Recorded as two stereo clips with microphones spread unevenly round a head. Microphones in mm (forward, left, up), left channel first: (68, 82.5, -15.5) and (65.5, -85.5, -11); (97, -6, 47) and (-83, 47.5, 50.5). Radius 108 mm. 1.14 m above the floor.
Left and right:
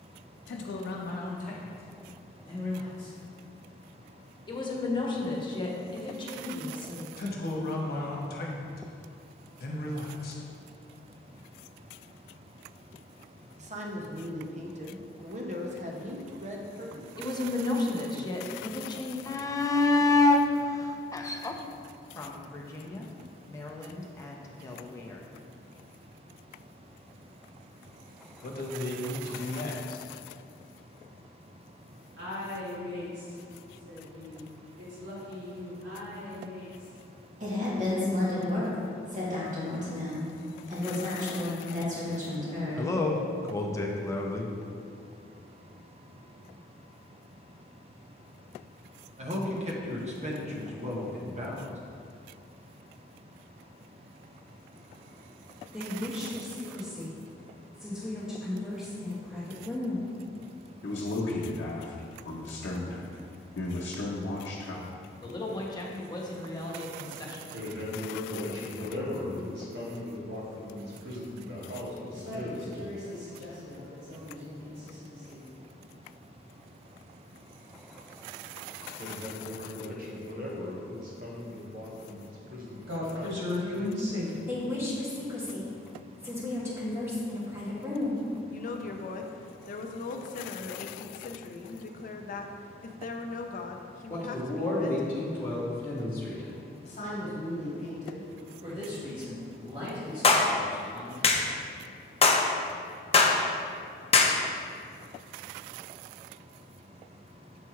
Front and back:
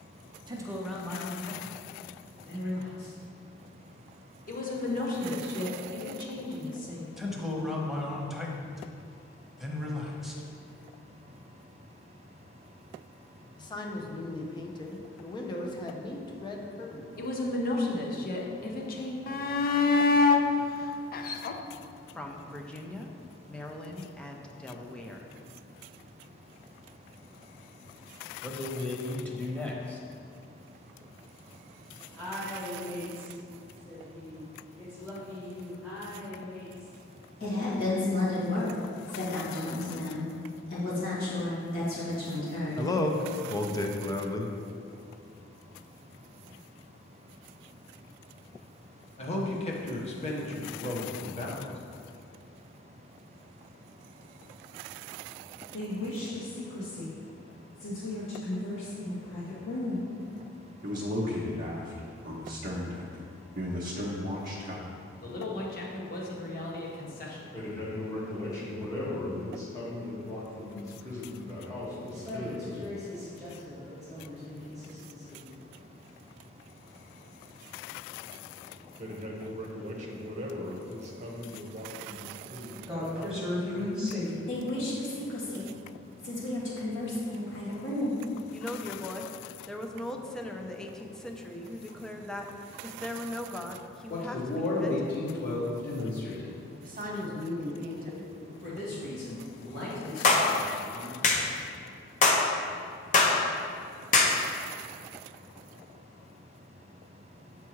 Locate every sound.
0.5 s a man speaking: 100° left, 0.6 m; by 3.1 s 20° left, 1.6 m
4.5 s a woman speaking: 25° left, 1.3 m
7.2 s a man speaking: 75° left, 1.0 m
13.6 s a man speaking: 70° right, 0.7 m
17.2 s a woman speaking: 25° left, 0.9 m
19.3 s a shout: 20° left, 0.6 m
22.1 s a woman speaking: 60° left, 0.5 m
28.4 s a man speaking: 65° left, 1.0 m
32.2 s a woman speaking: 95° right, 2 m
35.8 s a woman speaking: 105° right, 1.2 m
37.4 s a woman speaking: 50° right, 2 m
42.8 s a man speaking: 35° left, 0.6 m
49.2 s a man speaking: 60° right, 1.0 m
55.7 s a woman speaking: 5° right, 1.1 m
60.8 s a man speaking: 115° left, 0.7 m
65.2 s a man speaking: 25° left, 1.2 m
67.5 s a man speaking: 90° right, 1.6 m
72.1 s a man speaking: 110° right, 1.5 m
79.0 s a man speaking: 145° right, 0.8 m
82.9 s a woman speaking: 110° right, 1.8 m
84.5 s a woman speaking: 15° right, 2.0 m
88.5 s a woman speaking: 70° left, 0.5 m
94.1 s a man speaking: 15° left, 1.2 m
96.8 s a man speaking: 135° left, 1.1 m
98.6 s a man speaking: 30° right, 1.5 m
100.2 s a clap: 35° left, 0.7 m